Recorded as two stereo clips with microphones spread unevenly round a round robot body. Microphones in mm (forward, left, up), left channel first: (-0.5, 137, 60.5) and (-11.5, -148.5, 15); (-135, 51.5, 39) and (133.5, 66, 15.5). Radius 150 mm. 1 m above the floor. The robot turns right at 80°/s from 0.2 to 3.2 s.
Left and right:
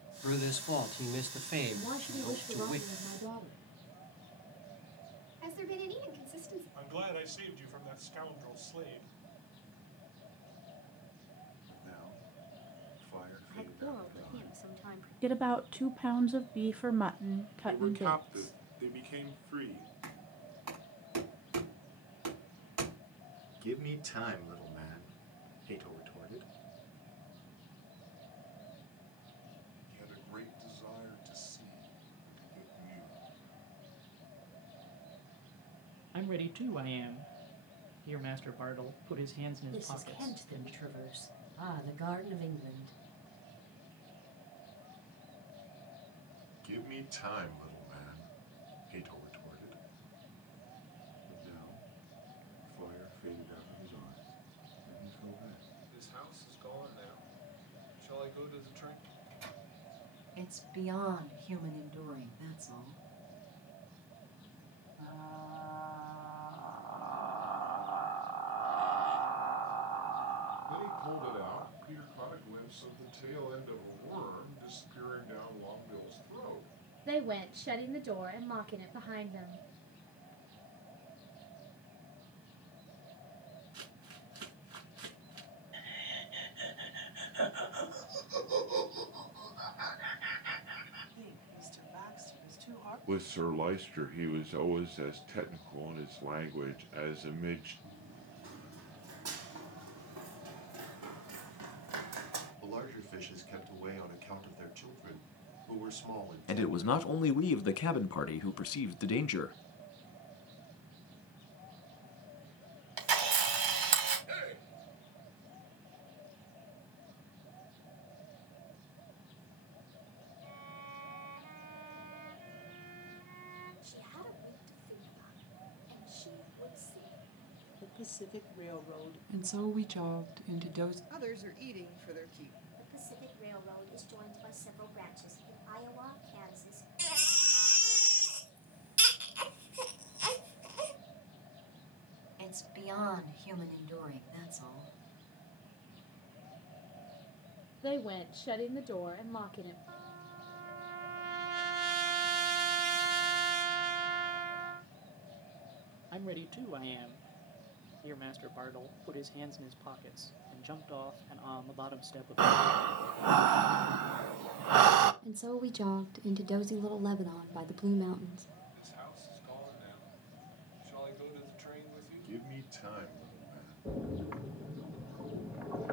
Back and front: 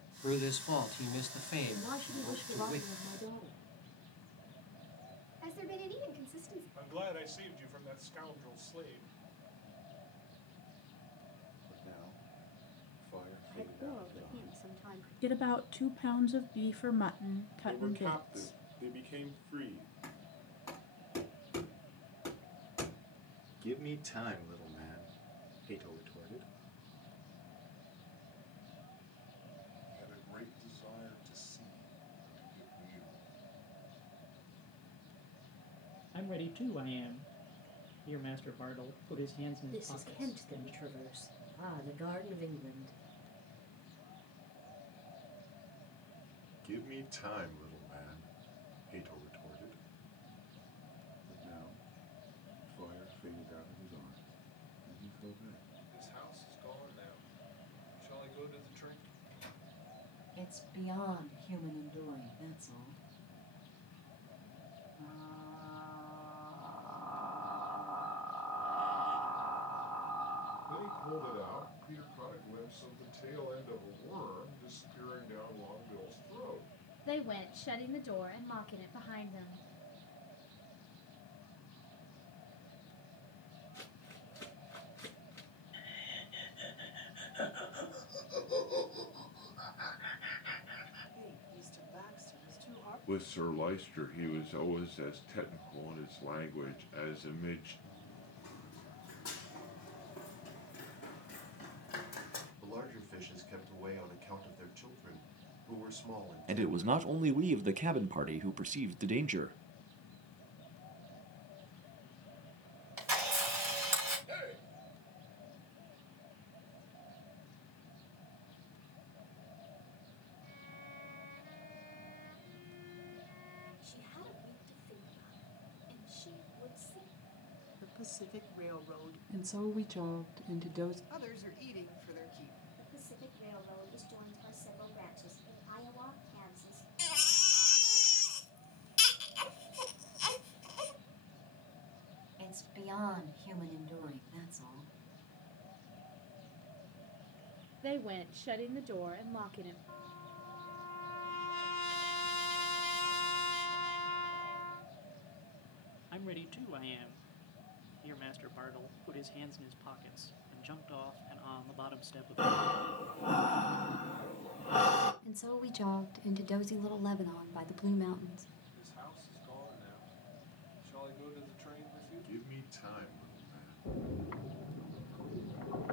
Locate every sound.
0.2 s a man speaking: 110° left, 1.2 m; by 2.8 s 45° right, 1.2 m
1.8 s a woman speaking: 140° left, 6 m; by 3.6 s 110° right, 6 m
5.4 s a woman speaking: 80° right, 5 m
6.8 s a man speaking: 80° right, 4 m
11.7 s a man speaking: 100° right, 6 m
13.5 s a woman speaking: 80° right, 1.7 m
15.2 s a woman speaking: 160° right, 0.6 m
17.6 s a man speaking: 65° right, 1.7 m
20.0 s knocking: 95° right, 5.5 m
23.6 s a man speaking: 80° right, 6 m
29.9 s a man speaking: 110° right, 5 m
36.1 s a man speaking: 105° right, 1.0 m
39.7 s a woman speaking: 80° right, 7 m
46.6 s a man speaking: 80° right, 6 m
51.3 s a man speaking: 80° right, 6.5 m
55.9 s a man speaking: 120° right, 4 m
59.0 s a microwave: 110° right, 4.5 m
60.4 s a woman speaking: 105° right, 2 m
65.0 s frying: 90° right, 3.5 m
70.7 s a man speaking: 130° right, 3.5 m
77.1 s a woman speaking: 135° right, 1.3 m
83.7 s crumpling: 95° right, 5 m
85.7 s laughter: 105° right, 5.5 m
91.2 s a woman speaking: 90° right, 7.5 m
93.1 s a man speaking: 125° right, 1.0 m
97.8 s running footsteps: 150° right, 2.5 m; by 102.5 s 115° right, 4 m
102.6 s a man speaking: 80° right, 4 m
106.5 s a man speaking: 55° left, 1.0 m
113.0 s a camera shutter: 80° right, 3 m
114.3 s a man speaking: 70° right, 4.5 m
120.4 s a violin: 115° right, 4.5 m
123.8 s a woman speaking: 115° right, 4 m
127.8 s a woman speaking: 165° left, 1.5 m
129.3 s a woman speaking: 75° right, 1.5 m
131.1 s a woman speaking: 150° right, 1.3 m
132.8 s a woman speaking: 105° right, 3 m
137.0 s a baby crying: 175° right, 2.5 m
142.4 s a woman speaking: 70° right, 2.5 m
147.8 s a woman speaking: 10° left, 0.8 m
149.9 s a trumpet: 115° right, 2.5 m
156.1 s a man speaking: 155° right, 1.0 m
162.4 s breathing: 110° right, 0.7 m
165.2 s a woman speaking: 160° right, 1.3 m
168.7 s a man speaking: 90° right, 8 m
172.2 s a man speaking: 145° right, 1.9 m
173.8 s a splash: 175° right, 2.0 m